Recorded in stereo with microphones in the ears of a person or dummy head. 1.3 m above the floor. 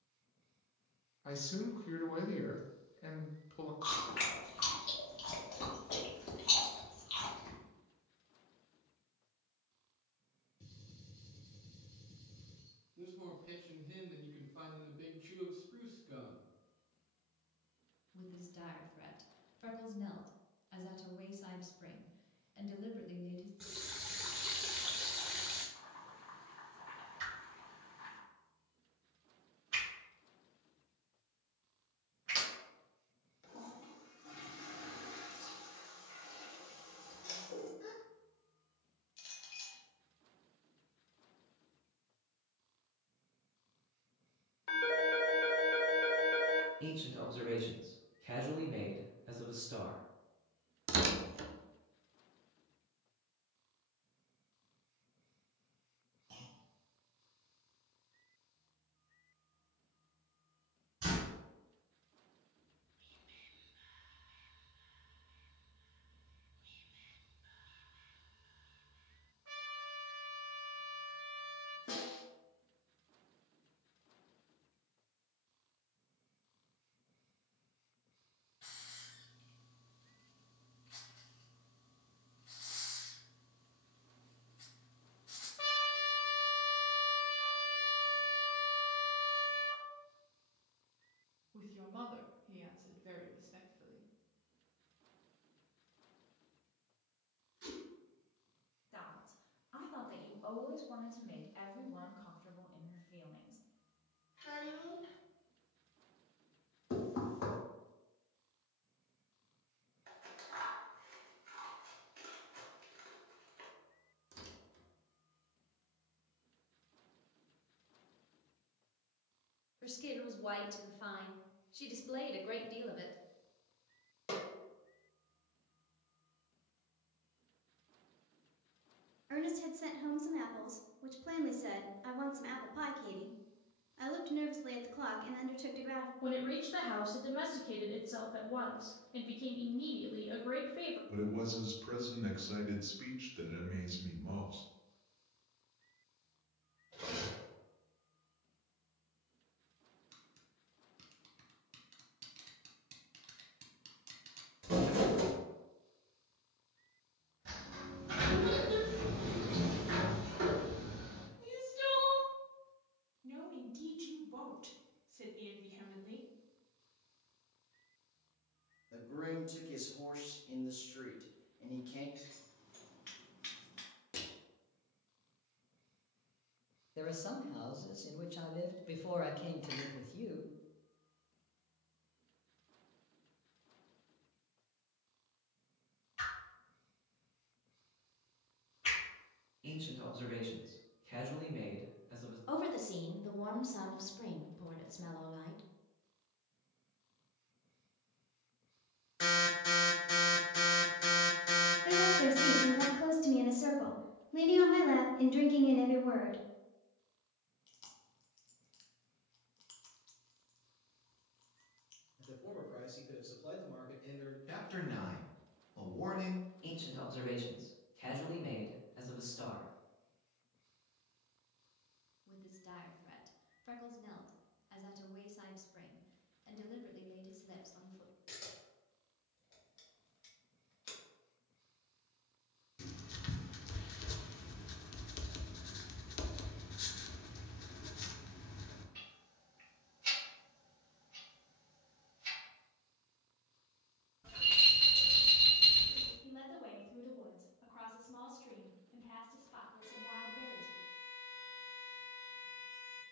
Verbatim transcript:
I soon cleared away the earth and pull. There's more pitch in him than you can find in a big chew of spruce gum. With this dire threat, Freckles knelt, as at a wayside spring, and deliberately laid his Ancient observations, casually made as of a star. With your mother, he answered very respectfully. Dot, I thought that you always wanted to make everyone comfortable in her feelings. Honey? Her skin was white and fine. She displayed a great deal of it. Ernest had sent home some apples, which plainly said, "I want some apple pie, Katie." I looked nervously at the clock and undertook to gratify. When it reached the house, it domesticated itself at once and became immediately a great favorite. But it was his present excited speech that amazed me most. "No, indeed you won't," said Anne vehemently. The groom took his horse in the street, and he came. There are some houses in which I lived before I came to live with you. Ancient observations, casually made as of a... Over the scene, the warm sun of spring poured its mellow light. They left their seats and sat close to me in a circle, leaning on my lap and drinking in every word. At the former price, he could have supplied the market and earned... Chapter nine. A warning. Ancient observations, casually made as of a star. With this dire threat, Freckles knelt, as at a wayside spring, and deliberately laid his lips on the foot. He led the way through the woods, across a small stream, and past a spot where some wild berries grew.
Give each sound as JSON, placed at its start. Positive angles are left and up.
{"t": 1.2, "sound": "a man speaking", "side_deg": 25, "distance_m": 0.6}
{"t": 3.8, "sound": "chewing", "side_deg": 50, "distance_m": 1.0}
{"t": 10.6, "sound": "a gunshot", "side_deg": 15, "distance_m": 0.6}
{"t": 13.0, "sound": "a man speaking", "side_deg": -75, "distance_m": 1.6}
{"t": 18.1, "sound": "a woman speaking", "side_deg": 45, "distance_m": 1.0}
{"t": 23.6, "sound": "a running tap", "side_deg": 0, "distance_m": 0.5}
{"t": 25.8, "sound": "boiling", "side_deg": 75, "distance_m": 1.7}
{"t": 27.2, "sound": "a whoosh", "side_deg": -65, "distance_m": 0.8}
{"t": 33.4, "sound": "a toilet flushing", "side_deg": 80, "distance_m": 1.3}
{"t": 37.8, "sound": "a gasp", "side_deg": 35, "distance_m": 0.6}
{"t": 39.2, "sound": "a clink", "side_deg": 55, "distance_m": 1.2}
{"t": 44.7, "sound": "a phone ringing", "side_deg": 55, "distance_m": 1.0}
{"t": 46.8, "sound": "a man speaking", "side_deg": -60, "distance_m": 0.8}
{"t": 50.9, "sound": "tearing paper", "side_deg": -65, "distance_m": 0.5}
{"t": 56.3, "sound": "a clunk", "side_deg": -55, "distance_m": 1.3}
{"t": 61.0, "sound": "a door slam", "side_deg": -40, "distance_m": 2.0}
{"t": 62.6, "sound": "whispering", "side_deg": -55, "distance_m": 0.5}
{"t": 69.5, "sound": "a trumpet", "side_deg": -80, "distance_m": 0.9}
{"t": 71.9, "sound": "a snare drum", "side_deg": 60, "distance_m": 1.0}
{"t": 78.6, "sound": "a hiss", "side_deg": 30, "distance_m": 1.3}
{"t": 85.6, "sound": "a trumpet", "side_deg": 30, "distance_m": 0.7}
{"t": 91.5, "sound": "a woman speaking", "side_deg": -35, "distance_m": 0.5}
{"t": 97.6, "sound": "a whoosh", "side_deg": -55, "distance_m": 1.5}
{"t": 98.9, "sound": "a woman speaking", "side_deg": 90, "distance_m": 1.1}
{"t": 104.4, "sound": "a child speaking", "side_deg": 60, "distance_m": 1.4}
{"t": 106.9, "sound": "knocking", "side_deg": 65, "distance_m": 0.8}
{"t": 110.1, "sound": "scissors", "side_deg": -50, "distance_m": 0.7}
{"t": 114.3, "sound": "tearing paper", "side_deg": -60, "distance_m": 0.7}
{"t": 119.8, "sound": "a woman speaking", "side_deg": 50, "distance_m": 0.9}
{"t": 124.3, "sound": "a snare drum", "side_deg": 30, "distance_m": 0.8}
{"t": 129.3, "sound": "a woman speaking", "side_deg": -60, "distance_m": 0.6}
{"t": 136.2, "sound": "a woman speaking", "side_deg": 50, "distance_m": 0.6}
{"t": 141.1, "sound": "a man speaking", "side_deg": -60, "distance_m": 0.9}
{"t": 146.9, "sound": "cutlery clinking", "side_deg": -25, "distance_m": 1.5}
{"t": 150.1, "sound": "tapping", "side_deg": -40, "distance_m": 0.8}
{"t": 154.6, "sound": "crumpling", "side_deg": -65, "distance_m": 1.2}
{"t": 157.4, "sound": "a sliding door", "side_deg": -60, "distance_m": 0.9}
{"t": 161.4, "sound": "crying", "side_deg": 60, "distance_m": 1.7}
{"t": 163.2, "sound": "a woman speaking", "side_deg": -55, "distance_m": 1.2}
{"t": 168.9, "sound": "a man speaking", "side_deg": 65, "distance_m": 1.1}
{"t": 172.2, "sound": "scissors", "side_deg": 5, "distance_m": 1.2}
{"t": 174.1, "sound": "crushing", "side_deg": 55, "distance_m": 0.8}
{"t": 177.0, "sound": "a man speaking", "side_deg": 45, "distance_m": 0.6}
{"t": 179.6, "sound": "cutlery clinking", "side_deg": 60, "distance_m": 0.9}
{"t": 186.2, "sound": "a whoosh", "side_deg": 30, "distance_m": 1.0}
{"t": 189.6, "sound": "a man speaking", "side_deg": -35, "distance_m": 1.9}
{"t": 192.5, "sound": "a woman speaking", "side_deg": 60, "distance_m": 0.7}
{"t": 199.2, "sound": "an alarm", "side_deg": 60, "distance_m": 1.9}
{"t": 201.8, "sound": "a woman speaking", "side_deg": 45, "distance_m": 0.9}
{"t": 207.7, "sound": "chewing", "side_deg": 60, "distance_m": 0.6}
{"t": 212.2, "sound": "a man speaking", "side_deg": 80, "distance_m": 1.6}
{"t": 214.5, "sound": "a man speaking", "side_deg": 55, "distance_m": 1.3}
{"t": 216.6, "sound": "a man speaking", "side_deg": 70, "distance_m": 1.4}
{"t": 222.3, "sound": "a woman speaking", "side_deg": 70, "distance_m": 0.8}
{"t": 228.3, "sound": "a camera shutter", "side_deg": 65, "distance_m": 1.1}
{"t": 232.8, "sound": "writing", "side_deg": 55, "distance_m": 0.5}
{"t": 238.9, "sound": "ticking", "side_deg": -40, "distance_m": 1.6}
{"t": 244.2, "sound": "a rattle", "side_deg": -15, "distance_m": 1.0}
{"t": 246.2, "sound": "a woman speaking", "side_deg": 30, "distance_m": 0.9}
{"t": 249.8, "sound": "a violin", "side_deg": 15, "distance_m": 1.0}